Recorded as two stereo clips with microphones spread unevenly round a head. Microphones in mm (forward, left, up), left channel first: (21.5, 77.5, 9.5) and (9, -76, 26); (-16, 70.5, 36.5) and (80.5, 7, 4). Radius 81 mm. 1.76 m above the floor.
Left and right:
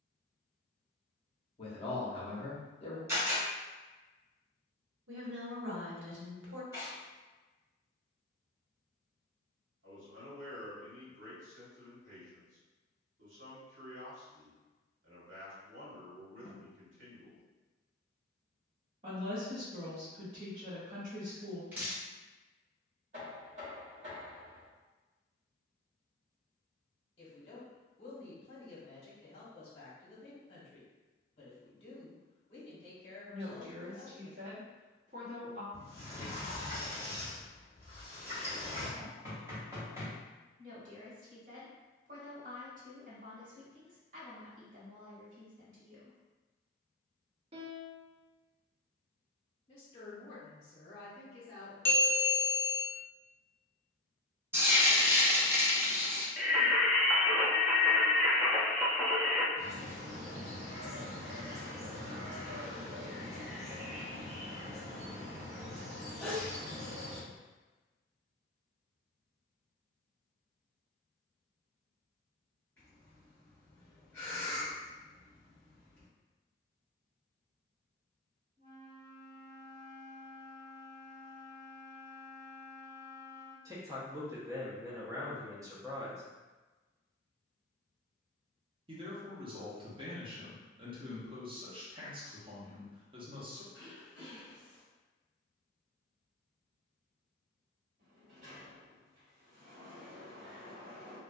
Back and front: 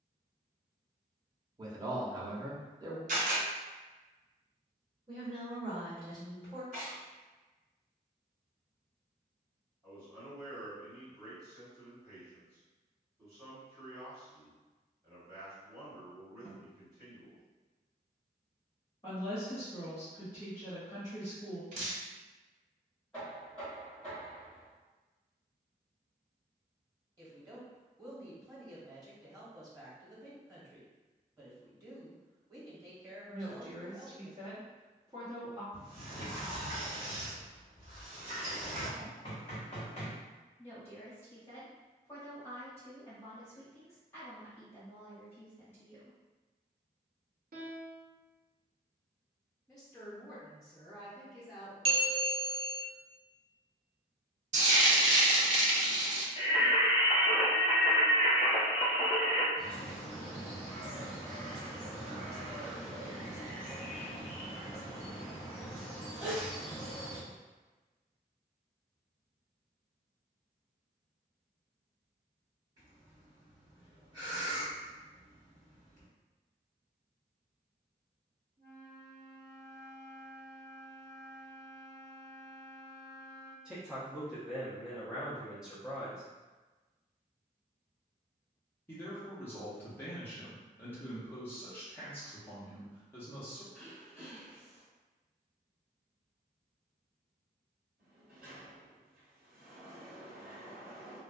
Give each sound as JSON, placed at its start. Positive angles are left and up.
{"t": 1.6, "sound": "a man speaking", "azimuth_deg": 30, "distance_m": 0.7}
{"t": 3.1, "sound": "a camera shutter", "azimuth_deg": -25, "distance_m": 1.0}
{"t": 5.1, "sound": "a woman speaking", "azimuth_deg": -95, "distance_m": 1.0}
{"t": 6.7, "sound": "tearing paper", "azimuth_deg": -30, "distance_m": 1.4}
{"t": 9.8, "sound": "a man speaking", "azimuth_deg": -110, "distance_m": 1.2}
{"t": 16.4, "sound": "a guitar", "azimuth_deg": 35, "distance_m": 1.9}
{"t": 19.0, "sound": "a woman speaking", "azimuth_deg": -150, "distance_m": 0.9}
{"t": 21.7, "sound": "dripping", "azimuth_deg": -20, "distance_m": 1.1}
{"t": 23.1, "sound": "knocking", "azimuth_deg": -135, "distance_m": 1.0}
{"t": 27.2, "sound": "a woman speaking", "azimuth_deg": 30, "distance_m": 1.0}
{"t": 33.3, "sound": "a woman speaking", "azimuth_deg": -105, "distance_m": 1.0}
{"t": 35.7, "sound": "a sliding door", "azimuth_deg": -40, "distance_m": 1.7}
{"t": 39.0, "sound": "knocking", "azimuth_deg": -165, "distance_m": 0.9}
{"t": 40.6, "sound": "a woman speaking", "azimuth_deg": -140, "distance_m": 1.0}
{"t": 47.5, "sound": "a piano", "azimuth_deg": -40, "distance_m": 0.5}
{"t": 49.7, "sound": "a woman speaking", "azimuth_deg": 100, "distance_m": 0.6}
{"t": 51.9, "sound": "a bell", "azimuth_deg": 10, "distance_m": 0.6}
{"t": 54.5, "sound": "frying", "azimuth_deg": -30, "distance_m": 0.5}
{"t": 56.4, "sound": "singing", "azimuth_deg": 180, "distance_m": 0.5}
{"t": 59.6, "sound": "a bird", "azimuth_deg": -130, "distance_m": 0.6}
{"t": 66.2, "sound": "a sneeze", "azimuth_deg": -175, "distance_m": 0.7}
{"t": 72.8, "sound": "breathing", "azimuth_deg": 15, "distance_m": 1.2}
{"t": 78.6, "sound": "a flute", "azimuth_deg": -70, "distance_m": 0.9}
{"t": 83.7, "sound": "a man speaking", "azimuth_deg": -140, "distance_m": 0.6}
{"t": 88.9, "sound": "a man speaking", "azimuth_deg": -145, "distance_m": 0.7}
{"t": 93.7, "sound": "throat clearing", "azimuth_deg": 0, "distance_m": 1.7}
{"t": 98.0, "sound": "a sliding door", "azimuth_deg": -55, "distance_m": 1.2}